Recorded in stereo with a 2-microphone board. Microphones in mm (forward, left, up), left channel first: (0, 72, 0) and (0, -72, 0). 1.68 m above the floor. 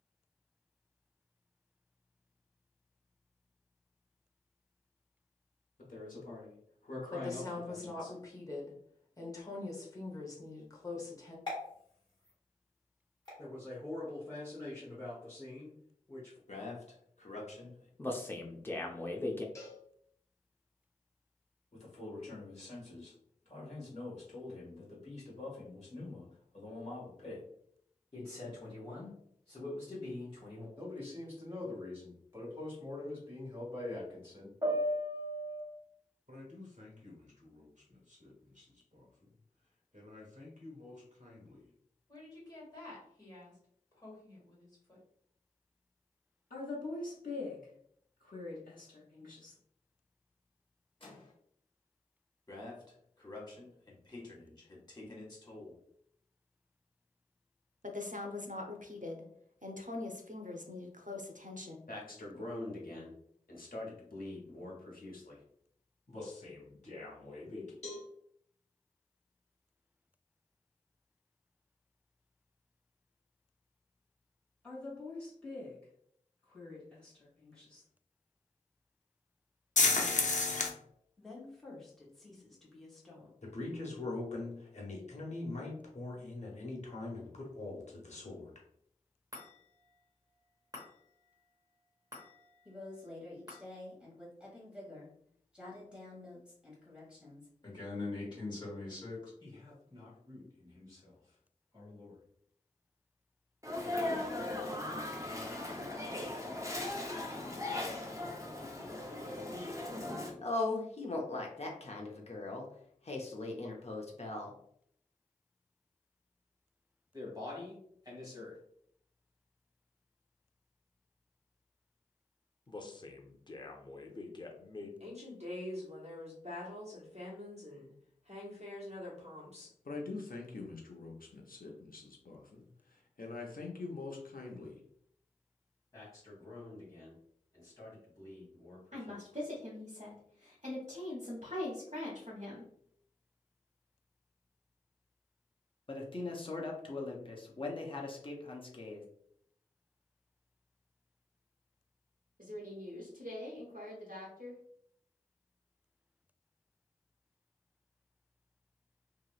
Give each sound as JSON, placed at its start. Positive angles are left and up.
{"t": 5.8, "sound": "a man speaking", "side_deg": 70, "distance_m": 1.1}
{"t": 7.1, "sound": "a woman speaking", "side_deg": 25, "distance_m": 0.9}
{"t": 11.5, "sound": "a pop", "side_deg": 30, "distance_m": 1.4}
{"t": 13.4, "sound": "a man speaking", "side_deg": 15, "distance_m": 0.8}
{"t": 16.5, "sound": "a man speaking", "side_deg": 55, "distance_m": 0.8}
{"t": 18.0, "sound": "a man speaking", "side_deg": 15, "distance_m": 0.6}
{"t": 19.6, "sound": "a cowbell", "side_deg": 20, "distance_m": 0.8}
{"t": 21.7, "sound": "a man speaking", "side_deg": 50, "distance_m": 1.6}
{"t": 28.1, "sound": "a man speaking", "side_deg": 40, "distance_m": 1.3}
{"t": 30.8, "sound": "a man speaking", "side_deg": -15, "distance_m": 1.8}
{"t": 34.6, "sound": "a piano", "side_deg": -25, "distance_m": 1.3}
{"t": 36.3, "sound": "a man speaking", "side_deg": -60, "distance_m": 1.2}
{"t": 42.1, "sound": "a woman speaking", "side_deg": 25, "distance_m": 1.8}
{"t": 46.5, "sound": "a woman speaking", "side_deg": 80, "distance_m": 0.8}
{"t": 51.0, "sound": "a microwave", "side_deg": 35, "distance_m": 0.9}
{"t": 52.5, "sound": "a man speaking", "side_deg": 30, "distance_m": 1.0}
{"t": 57.8, "sound": "a woman speaking", "side_deg": -65, "distance_m": 0.5}
{"t": 61.9, "sound": "a man speaking", "side_deg": 85, "distance_m": 1.0}
{"t": 66.1, "sound": "a man speaking", "side_deg": 55, "distance_m": 1.9}
{"t": 67.8, "sound": "a cowbell", "side_deg": 50, "distance_m": 1.4}
{"t": 74.6, "sound": "a woman speaking", "side_deg": 10, "distance_m": 1.9}
{"t": 79.8, "sound": "frying", "side_deg": 60, "distance_m": 0.5}
{"t": 81.2, "sound": "a woman speaking", "side_deg": 0, "distance_m": 1.0}
{"t": 83.4, "sound": "a man speaking", "side_deg": 55, "distance_m": 0.9}
{"t": 89.3, "sound": "a chime", "side_deg": -25, "distance_m": 0.9}
{"t": 92.7, "sound": "a woman speaking", "side_deg": -5, "distance_m": 1.5}
{"t": 97.6, "sound": "a man speaking", "side_deg": 30, "distance_m": 1.7}
{"t": 99.4, "sound": "a man speaking", "side_deg": -25, "distance_m": 1.8}
{"t": 103.6, "sound": "a sneeze", "side_deg": -20, "distance_m": 0.7}
{"t": 110.4, "sound": "a woman speaking", "side_deg": 50, "distance_m": 0.6}
{"t": 117.1, "sound": "a man speaking", "side_deg": -25, "distance_m": 1.7}
{"t": 122.7, "sound": "a man speaking", "side_deg": 30, "distance_m": 0.5}
{"t": 125.0, "sound": "a woman speaking", "side_deg": -50, "distance_m": 1.1}
{"t": 129.8, "sound": "a man speaking", "side_deg": 85, "distance_m": 0.6}
{"t": 135.9, "sound": "a man speaking", "side_deg": 25, "distance_m": 1.6}
{"t": 138.9, "sound": "a woman speaking", "side_deg": -50, "distance_m": 1.0}
{"t": 145.9, "sound": "a man speaking", "side_deg": 40, "distance_m": 0.6}
{"t": 152.4, "sound": "a woman speaking", "side_deg": -75, "distance_m": 1.0}